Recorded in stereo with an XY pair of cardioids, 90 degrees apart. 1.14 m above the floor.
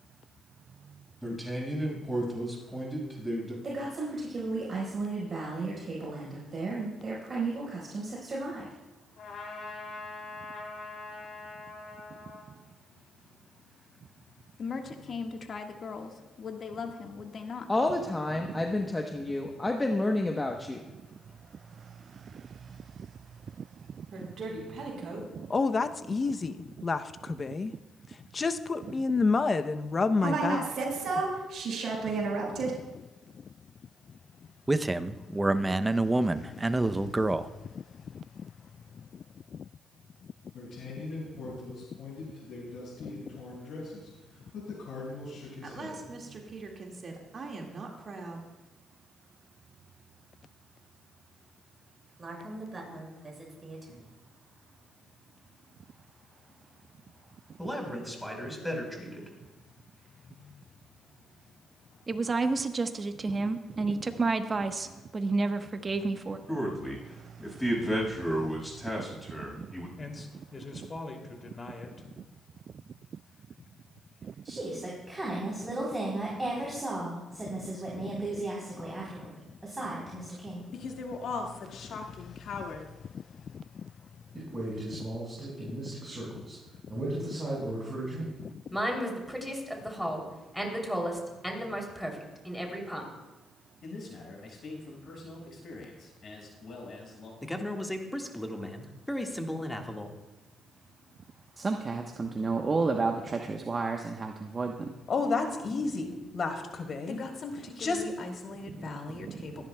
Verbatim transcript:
D'Artagnan and Porthos pointed to their... De- they got some particularly isolated valley or tableland up there, and their primeval customs have survived. The merchant came to try the girls. Would they love him? Would they not? All the time I've been touching you. I've been learning about you. Her dirty petticoat. Oh, that's easy, laughed Corbet. Just put me in the mud and rub my back. Have I not said so? She sharply interrupted. With him were a man and a woman and a little girl. D'Artagnan and Porthos pointed to their dusty and torn dresses, but the cardinal shook his head. At last Mister Peterkin said, I am not proud. Larcom the butler visits the attorney. The labyrinth spider is better treated. It was I who suggested it to him, and he took my advice, but he never forgave me for it. Assuredly, if the adventurer was taciturn, he would... Hence, it is folly to deny it. She's the cunningest little thing I ever saw, said Missus Whitney enthusiastically afterward, aside to Mister King. Because they were all such shocking cowards. It waved his small stick in mystic circles. And what did the sideboard refer to? Mine was the prettiest of the whole, and the tallest, and the most perfect in every part. In this matter, I speak from personal experience, as well as law. The governor was a brisk little man, very simple and affable. Some cats come to know all about the treacherous wires and how to avoid them. Oh, that's easy, laughed Corbet. They've got some particularly Just... isolated valley or table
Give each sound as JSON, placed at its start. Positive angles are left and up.
{"t": 1.2, "sound": "a man speaking", "azimuth_deg": -5, "distance_m": 5.5}
{"t": 3.6, "sound": "a woman speaking", "azimuth_deg": -40, "distance_m": 4.5}
{"t": 9.2, "sound": "a trumpet", "azimuth_deg": 70, "distance_m": 3.5}
{"t": 14.6, "sound": "a woman speaking", "azimuth_deg": 55, "distance_m": 1.6}
{"t": 17.7, "sound": "a woman speaking", "azimuth_deg": 20, "distance_m": 1.0}
{"t": 24.1, "sound": "a woman speaking", "azimuth_deg": -55, "distance_m": 4.0}
{"t": 25.5, "sound": "a woman speaking", "azimuth_deg": 35, "distance_m": 0.7}
{"t": 30.2, "sound": "a woman speaking", "azimuth_deg": -65, "distance_m": 5.0}
{"t": 34.7, "sound": "a man speaking", "azimuth_deg": -15, "distance_m": 0.6}
{"t": 40.5, "sound": "a man speaking", "azimuth_deg": 70, "distance_m": 5.5}
{"t": 45.6, "sound": "a woman speaking", "azimuth_deg": -45, "distance_m": 2.0}
{"t": 52.2, "sound": "a woman speaking", "azimuth_deg": -30, "distance_m": 6.0}
{"t": 57.6, "sound": "a man speaking", "azimuth_deg": 5, "distance_m": 4.5}
{"t": 62.1, "sound": "a woman speaking", "azimuth_deg": -30, "distance_m": 1.1}
{"t": 66.5, "sound": "a man speaking", "azimuth_deg": 5, "distance_m": 6.0}
{"t": 70.0, "sound": "a man speaking", "azimuth_deg": 30, "distance_m": 2.5}
{"t": 74.5, "sound": "a woman speaking", "azimuth_deg": -15, "distance_m": 3.5}
{"t": 80.7, "sound": "a woman speaking", "azimuth_deg": 70, "distance_m": 1.9}
{"t": 84.3, "sound": "a man speaking", "azimuth_deg": -25, "distance_m": 5.0}
{"t": 88.7, "sound": "a woman speaking", "azimuth_deg": 0, "distance_m": 3.0}
{"t": 93.8, "sound": "a man speaking", "azimuth_deg": 55, "distance_m": 5.5}
{"t": 97.4, "sound": "a man speaking", "azimuth_deg": 10, "distance_m": 1.7}
{"t": 101.6, "sound": "a man speaking", "azimuth_deg": -35, "distance_m": 1.0}
{"t": 105.1, "sound": "a woman speaking", "azimuth_deg": 50, "distance_m": 2.0}
{"t": 107.1, "sound": "a woman speaking", "azimuth_deg": 55, "distance_m": 2.5}